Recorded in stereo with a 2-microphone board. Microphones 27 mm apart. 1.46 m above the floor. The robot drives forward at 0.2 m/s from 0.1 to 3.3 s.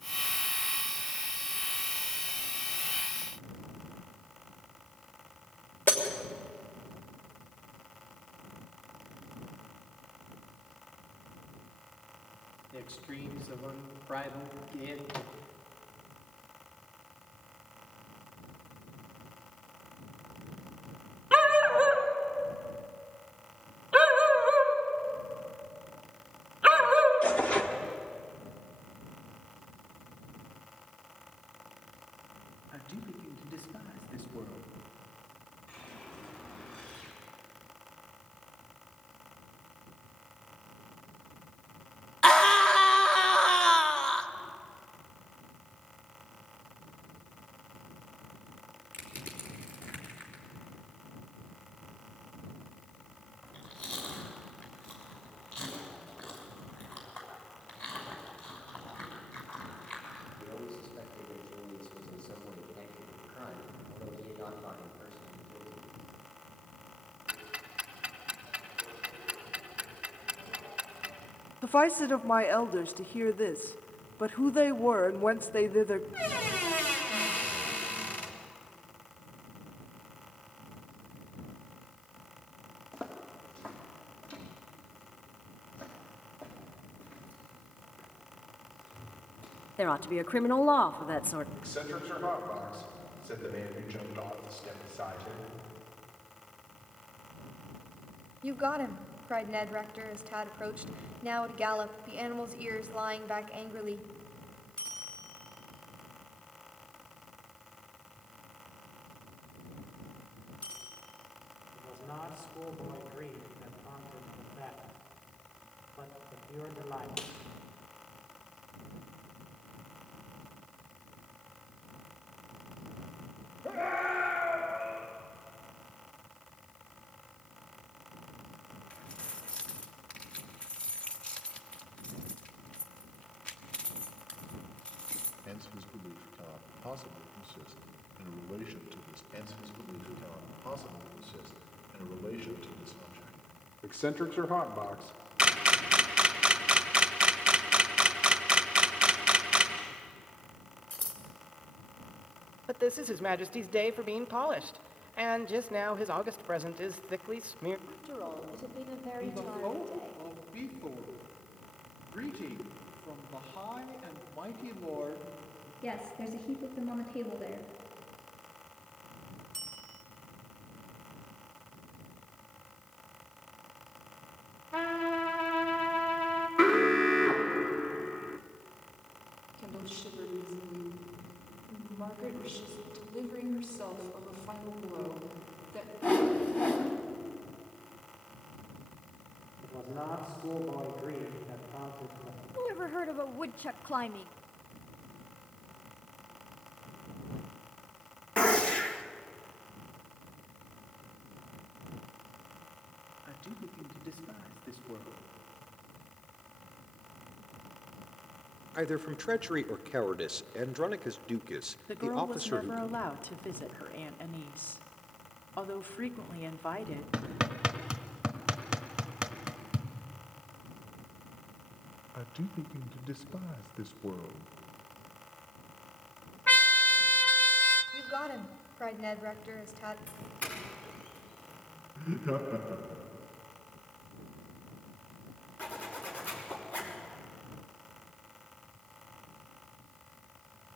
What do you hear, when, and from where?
5.9 s breaking glass: 60° left (ahead or behind), 3 m
12.7 s a man speaking: 40° left (ahead or behind), 2.5 m
15.1 s a microwave: 35° left (ahead or behind), 1.1 m
21.3 s a dog barking: 35° right (ahead or behind), 1.9 m
27.2 s tearing paper: 45° left (ahead or behind), 1.4 m
32.7 s a man speaking: 70° left (ahead or behind), 2 m
35.7 s a whoosh: 70° left (ahead or behind), 9 m
42.2 s a scream: 20° left (ahead or behind), 1.2 m
48.9 s crushing: 85° left, 3.5 m
53.4 s chewing: 70° left (ahead or behind), 6 m
60.4 s a man speaking: 40° left (ahead or behind), 8.5 m
67.3 s ticking: 35° right (ahead or behind), 2.5 m
71.6 s a woman speaking: 85° left, 0.6 m
76.1 s a squeak: 65° left (ahead or behind), 3 m
82.9 s footsteps: 25° left (ahead or behind), 4 m; by 89.5 s 75° left (ahead or behind), 7 m
89.8 s a woman speaking: 75° left (ahead or behind), 0.6 m
91.5 s a man speaking: 45° left (ahead or behind), 7.5 m
98.4 s a woman speaking: 45° right (ahead or behind), 0.9 m
104.8 s a bell: 40° left (ahead or behind), 10 m
111.7 s a man speaking: 85° left, 4.5 m
117.2 s a snare drum: 35° left (ahead or behind), 3 m
123.6 s a scream: 30° left (ahead or behind), 5 m
128.9 s keys jangling: 35° left (ahead or behind), 1.5 m
135.4 s a man speaking: 30° right (ahead or behind), 1.6 m
139.3 s a man speaking: 70° left (ahead or behind), 3 m
143.8 s a man speaking: 75° left (ahead or behind), 0.8 m
145.4 s a camera shutter: 25° right (ahead or behind), 1.7 m
150.9 s scissors: 60° left (ahead or behind), 2.5 m
152.7 s a man speaking: 45° right (ahead or behind), 0.6 m
157.9 s a woman speaking: 25° left (ahead or behind), 4 m
159.2 s a woman speaking: 70° left (ahead or behind), 2.5 m
165.8 s a woman speaking: 40° left (ahead or behind), 3.5 m
169.5 s a bell: 5° left (ahead or behind), 1.6 m
174.7 s a trumpet: 45° left (ahead or behind), 3 m
176.6 s an alarm: 10° left (ahead or behind), 1.1 m
179.6 s a woman speaking: 35° left (ahead or behind), 5 m
186.0 s a whoosh: 65° left (ahead or behind), 3 m
189.6 s a man speaking: 80° left, 3.5 m
192.6 s a woman speaking: 65° left (ahead or behind), 0.6 m
198.4 s a gunshot: 35° left (ahead or behind), 1.5 m
203.2 s a man speaking: 50° left (ahead or behind), 2.5 m
208.8 s a man speaking: 20° right (ahead or behind), 0.6 m
211.9 s a woman speaking: 85° left, 0.9 m
217.1 s hammering: 25° right (ahead or behind), 1.6 m
222.1 s a man speaking: 30° left (ahead or behind), 0.6 m
226.5 s a trumpet: 75° left (ahead or behind), 0.7 m
227.9 s a woman speaking: 45° left (ahead or behind), 1.3 m
230.1 s a doorbell: 55° left (ahead or behind), 6.5 m
232.0 s laughter: 45° right (ahead or behind), 1.9 m
235.6 s a zipper: 70° left (ahead or behind), 5.5 m